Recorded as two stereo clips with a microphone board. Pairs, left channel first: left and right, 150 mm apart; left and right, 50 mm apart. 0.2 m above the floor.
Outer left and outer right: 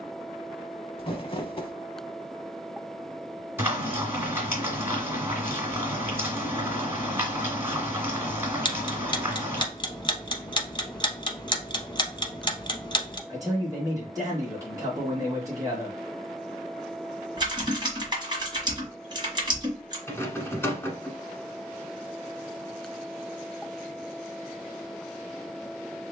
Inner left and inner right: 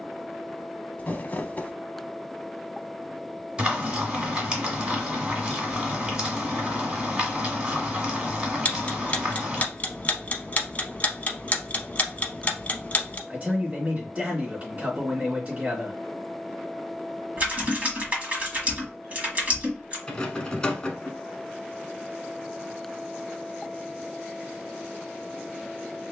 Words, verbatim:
I tell you, they made a dandy-looking couple when they were together.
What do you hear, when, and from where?
1.0 s crumpling: 35° left (ahead or behind), 0.5 m
3.6 s frying: 15° right (ahead or behind), 1.8 m
8.7 s ticking: 30° left (ahead or behind), 0.6 m
13.3 s a man speaking: 25° right (ahead or behind), 1.6 m
17.4 s typing on a keyboard: 30° right (ahead or behind), 1.4 m
20.1 s a rattle: 15° left (ahead or behind), 0.8 m